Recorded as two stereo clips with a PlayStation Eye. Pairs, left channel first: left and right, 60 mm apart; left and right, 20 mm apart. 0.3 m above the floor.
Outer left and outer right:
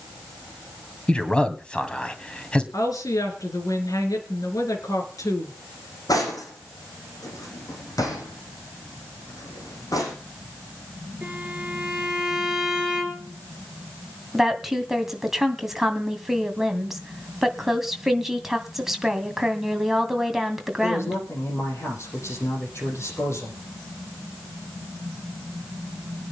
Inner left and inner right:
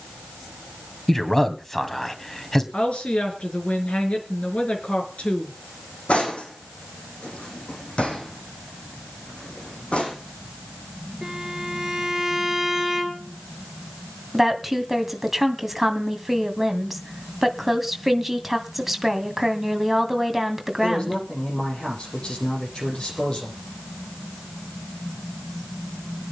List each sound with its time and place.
1.1 s a man speaking: 15° left (ahead or behind), 2.5 m
2.7 s a woman speaking: 75° left (ahead or behind), 4 m
6.1 s cutlery clinking: 75° left (ahead or behind), 7 m
11.2 s a violin: 5° right (ahead or behind), 6 m
14.3 s a woman speaking: 5° right (ahead or behind), 2.5 m
20.8 s a man speaking: 45° left (ahead or behind), 9.5 m